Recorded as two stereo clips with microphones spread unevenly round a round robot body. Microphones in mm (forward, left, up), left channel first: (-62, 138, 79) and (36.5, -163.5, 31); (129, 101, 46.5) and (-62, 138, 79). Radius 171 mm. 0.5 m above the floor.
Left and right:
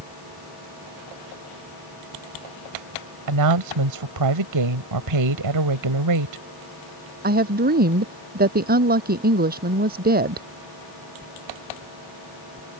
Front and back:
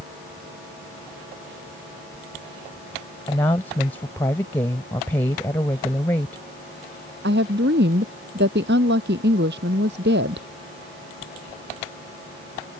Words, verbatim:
Announcements for private gain are paid at a regular rate. I have dreamed that the unlucky Englishman was dead.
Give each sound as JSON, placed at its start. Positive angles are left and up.
{"t": 3.3, "sound": "a woman speaking", "azimuth_deg": -90}
{"t": 7.2, "sound": "a woman speaking", "azimuth_deg": -135}